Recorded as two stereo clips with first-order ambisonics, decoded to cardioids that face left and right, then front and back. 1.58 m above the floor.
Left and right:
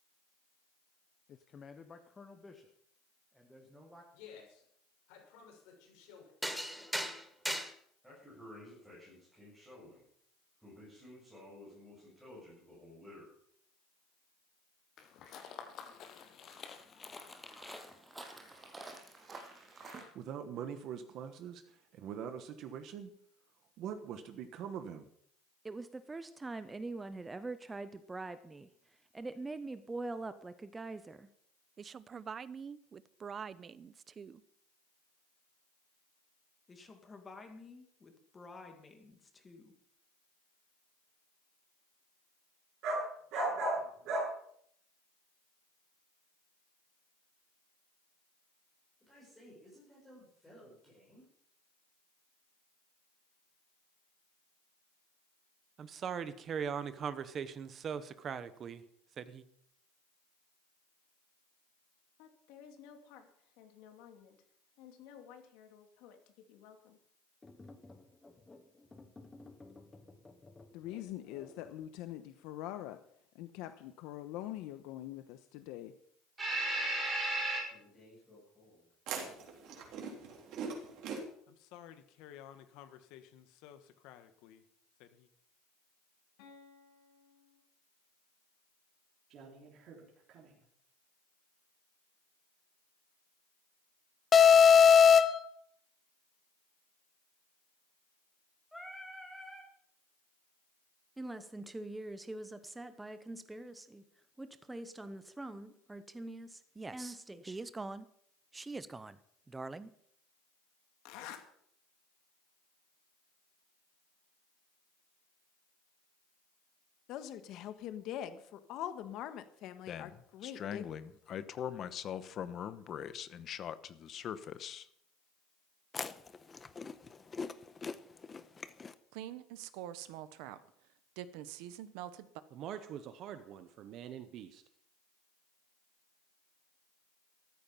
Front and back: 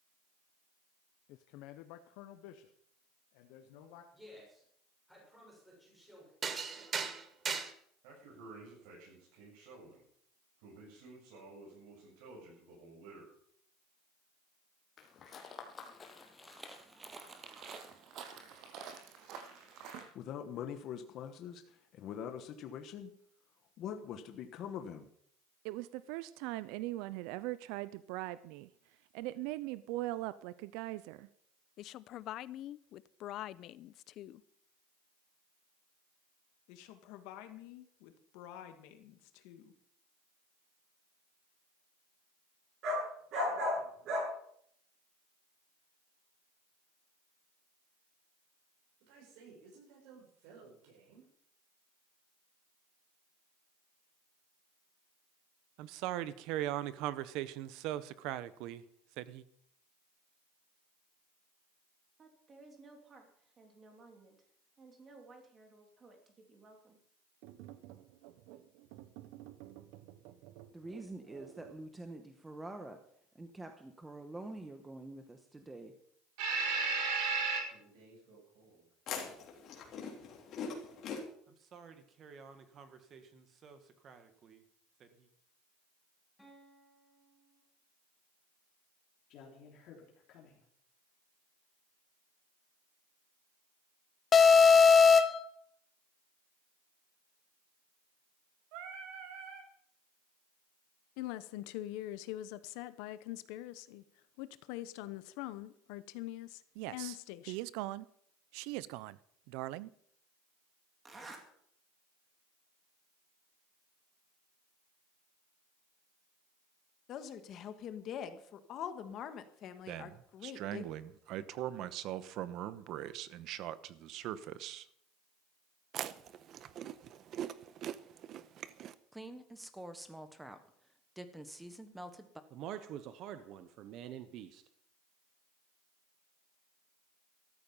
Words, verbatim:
It's commanded by Colonel Bishop, and there's no lack. Yes, I promise that you shall. After her affections came Sheldon, whom they soon saw was the most intelligent of the whole litter. Without money for his classes, and without a situation, what was to become of him? It was the first time anyone had ever tried to bribe me, and it made me boil up like a geyser. They shall provide me with bride maidens, too. They shall provide me with bride maidens, too. But I say, isn't that old fellow game? I'm sorry to carry on a conversation so Socratically, said he. But there is no park, and no monument, and no white-haired old poet to give you welcome. The reason is that Lieutenant Di Ferrara and Captain Corleone are going with us today. And the days grow cold. I'm sorry to carry on a conversation so Socratically, said he. Johnny and Herbert are coming. In less than two years, he was upset by a conspiracy, which placed on the throne Artemius yes, Anastasia. He is gone. She is gone, darling. Those are to help him dig, for all the Marmot family then, are great. Strangling, dig- I tore myself from her embrace and shot to the surface. Clean and score small trout. Dip in seasoned melted butter. The march was a hard one for man and beast.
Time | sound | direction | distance
1.3 | a man speaking | 35° left | 0.7 m
4.1 | a man speaking | 95° left | 6.5 m
6.4 | hammering | 170° right | 1.3 m
8.0 | a man speaking | 175° right | 7 m
15.0 | footsteps | 50° left | 2.5 m
20.1 | a man speaking | 45° right | 1.1 m
25.6 | a woman speaking | 165° right | 0.5 m
31.8 | a woman speaking | 30° right | 0.5 m
36.7 | a woman speaking | 15° left | 2 m
42.8 | a dog barking | 135° right | 9 m
49.0 | a man speaking | 175° left | 7.5 m
55.8 | a man speaking | 150° right | 1.0 m
62.2 | a woman speaking | 110° left | 3 m
67.4 | tapping | 170° left | 1.2 m
70.7 | a woman speaking | 100° left | 1.0 m
76.4 | an alarm | 165° right | 5 m
77.7 | a man speaking | 175° left | 9.5 m
79.1 | chewing | 50° right | 4 m
81.5 | a man speaking | 120° left | 1.6 m
86.4 | a guitar | 90° left | 7.5 m
89.3 | a man speaking | 40° right | 3.5 m
94.3 | an alarm | 40° left | 1.0 m
98.7 | singing | straight behind | 3.5 m
101.2 | a woman speaking | 10° right | 0.9 m
106.8 | a man speaking | 165° right | 0.7 m
111.0 | a zipper | 105° left | 2.5 m
117.1 | a woman speaking | 50° left | 1.3 m
119.9 | a man speaking | 145° left | 0.9 m
125.9 | chewing | 160° left | 0.7 m
129.1 | a woman speaking | 95° right | 1.2 m
132.5 | a man speaking | 135° right | 0.9 m